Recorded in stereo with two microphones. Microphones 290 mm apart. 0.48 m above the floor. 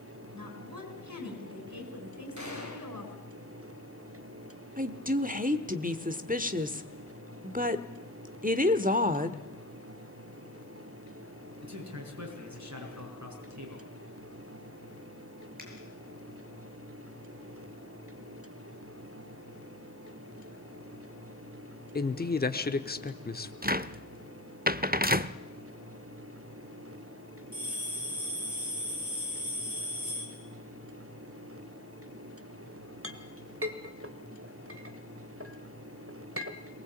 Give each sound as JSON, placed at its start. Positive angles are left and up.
{"t": 0.3, "sound": "a woman speaking", "side_deg": -75, "distance_m": 5.5}
{"t": 2.4, "sound": "a gunshot", "side_deg": -80, "distance_m": 3.5}
{"t": 4.8, "sound": "a woman speaking", "side_deg": -30, "distance_m": 1.2}
{"t": 11.6, "sound": "a man speaking", "side_deg": -70, "distance_m": 5.0}
{"t": 15.6, "sound": "a finger snap", "side_deg": -30, "distance_m": 6.0}
{"t": 21.9, "sound": "a man speaking", "side_deg": 30, "distance_m": 1.1}
{"t": 23.6, "sound": "a cupboard door", "side_deg": -30, "distance_m": 0.6}
{"t": 27.5, "sound": "a bell", "side_deg": -75, "distance_m": 4.0}
{"t": 33.0, "sound": "a clink", "side_deg": -50, "distance_m": 1.6}